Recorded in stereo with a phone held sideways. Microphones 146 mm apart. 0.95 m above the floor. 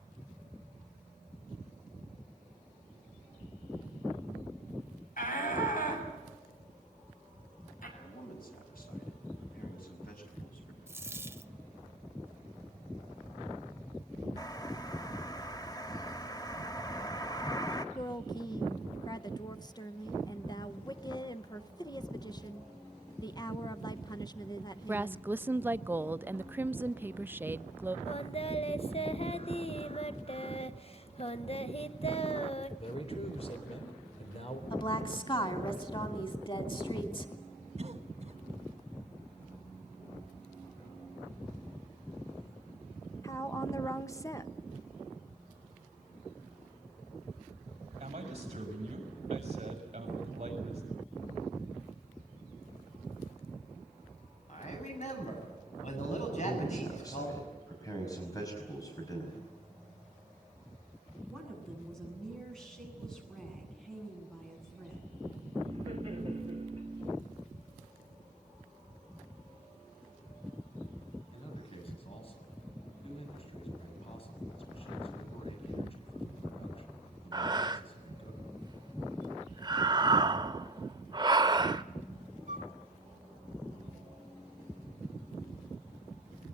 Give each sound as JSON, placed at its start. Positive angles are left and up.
{"t": 5.2, "sound": "a shout", "side_deg": 70, "distance_m": 7.0}
{"t": 8.0, "sound": "a man speaking", "side_deg": 85, "distance_m": 6.0}
{"t": 10.9, "sound": "a dropped coin", "side_deg": -20, "distance_m": 0.8}
{"t": 14.4, "sound": "a bird", "side_deg": 25, "distance_m": 1.1}
{"t": 17.9, "sound": "a woman speaking", "side_deg": 30, "distance_m": 0.8}
{"t": 24.9, "sound": "a woman speaking", "side_deg": -15, "distance_m": 0.5}
{"t": 28.1, "sound": "singing", "side_deg": 45, "distance_m": 1.1}
{"t": 32.8, "sound": "a man speaking", "side_deg": 40, "distance_m": 4.0}
{"t": 34.7, "sound": "a woman speaking", "side_deg": 35, "distance_m": 3.0}
{"t": 37.8, "sound": "a cough", "side_deg": -45, "distance_m": 1.5}
{"t": 43.2, "sound": "a woman speaking", "side_deg": 20, "distance_m": 1.1}
{"t": 48.0, "sound": "a man speaking", "side_deg": -50, "distance_m": 6.5}
{"t": 54.5, "sound": "a man speaking", "side_deg": 55, "distance_m": 8.0}
{"t": 56.3, "sound": "a man speaking", "side_deg": 25, "distance_m": 5.5}
{"t": 61.3, "sound": "a woman speaking", "side_deg": 5, "distance_m": 8.5}
{"t": 65.7, "sound": "laughter", "side_deg": -40, "distance_m": 2.0}
{"t": 71.3, "sound": "a man speaking", "side_deg": 40, "distance_m": 7.5}
{"t": 77.3, "sound": "breathing", "side_deg": -30, "distance_m": 0.7}
{"t": 82.5, "sound": "a flute", "side_deg": -60, "distance_m": 1.3}